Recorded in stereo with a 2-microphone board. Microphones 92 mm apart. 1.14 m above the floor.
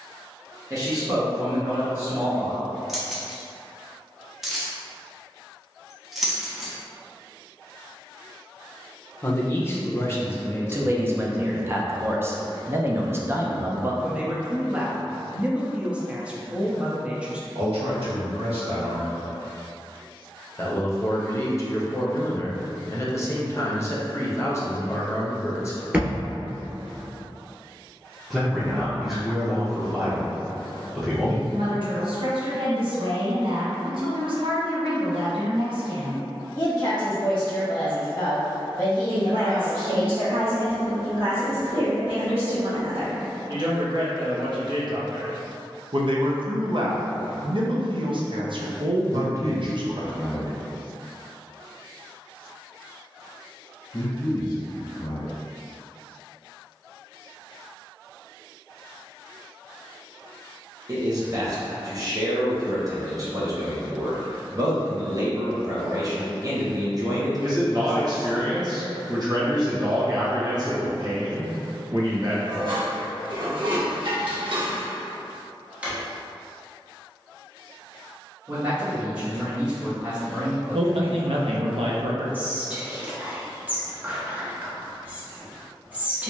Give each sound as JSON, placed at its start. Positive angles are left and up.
{"t": 0.7, "sound": "a man speaking", "side_deg": -40, "distance_m": 1.4}
{"t": 2.9, "sound": "keys jangling", "side_deg": 0, "distance_m": 0.8}
{"t": 9.2, "sound": "a man speaking", "side_deg": 25, "distance_m": 0.6}
{"t": 10.7, "sound": "a man speaking", "side_deg": -25, "distance_m": 0.5}
{"t": 14.0, "sound": "a man speaking", "side_deg": -15, "distance_m": 0.6}
{"t": 17.6, "sound": "a man speaking", "side_deg": -80, "distance_m": 1.4}
{"t": 20.6, "sound": "a man speaking", "side_deg": 30, "distance_m": 0.7}
{"t": 25.9, "sound": "a thud", "side_deg": -10, "distance_m": 1.5}
{"t": 28.3, "sound": "a man speaking", "side_deg": 0, "distance_m": 0.9}
{"t": 31.5, "sound": "a woman speaking", "side_deg": -60, "distance_m": 1.2}
{"t": 36.5, "sound": "a woman speaking", "side_deg": 30, "distance_m": 1.0}
{"t": 39.1, "sound": "a woman speaking", "side_deg": -80, "distance_m": 0.8}
{"t": 43.5, "sound": "a man speaking", "side_deg": -50, "distance_m": 1.1}
{"t": 45.9, "sound": "a man speaking", "side_deg": -60, "distance_m": 0.6}
{"t": 49.1, "sound": "a man speaking", "side_deg": -35, "distance_m": 0.6}
{"t": 53.9, "sound": "a man speaking", "side_deg": 45, "distance_m": 1.0}
{"t": 60.9, "sound": "a man speaking", "side_deg": -40, "distance_m": 1.0}
{"t": 67.4, "sound": "a man speaking", "side_deg": -45, "distance_m": 1.3}
{"t": 72.5, "sound": "dishes clattering", "side_deg": -60, "distance_m": 0.9}
{"t": 75.8, "sound": "a drawer", "side_deg": -15, "distance_m": 0.8}
{"t": 78.5, "sound": "a man speaking", "side_deg": -25, "distance_m": 1.8}
{"t": 80.7, "sound": "a man speaking", "side_deg": -85, "distance_m": 0.6}
{"t": 82.3, "sound": "whispering", "side_deg": -15, "distance_m": 0.9}